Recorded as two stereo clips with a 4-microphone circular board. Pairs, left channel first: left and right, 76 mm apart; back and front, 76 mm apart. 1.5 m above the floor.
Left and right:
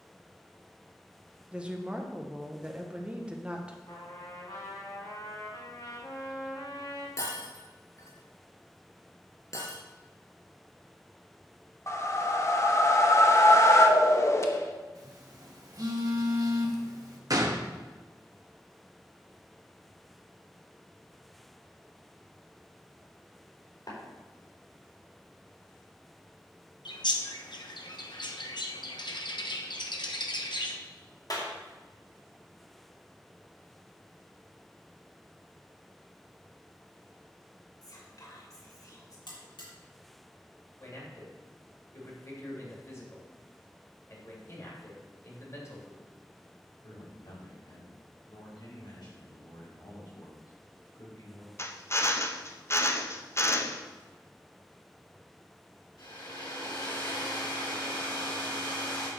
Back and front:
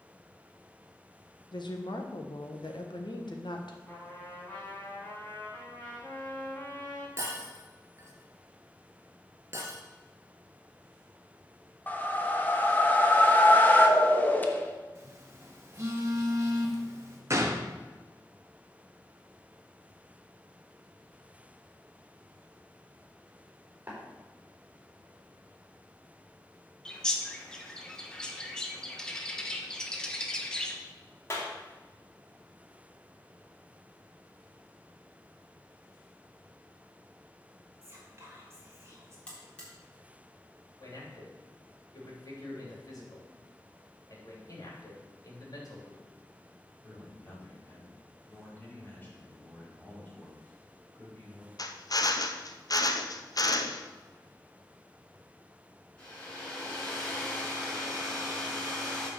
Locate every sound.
1.5 s a woman speaking: 165° right, 1.3 m
3.9 s a trumpet: 115° left, 4 m
7.2 s breaking glass: 55° left, 3 m
11.9 s a whoosh: 125° left, 0.9 m
14.9 s a phone buzzing: 55° right, 1.9 m
17.3 s a gunshot: 50° right, 1.2 m
23.9 s tapping: 75° left, 4 m
26.9 s a bird: 100° left, 1.1 m
31.3 s a clap: 125° left, 2.5 m
37.8 s whispering: 55° left, 2.5 m
39.3 s a buzzer: 105° left, 3.5 m
40.8 s a man speaking: 145° left, 3 m
46.8 s a man speaking: 115° left, 5 m
51.6 s a drill: 145° left, 0.7 m
56.0 s a hair dryer: 105° left, 5 m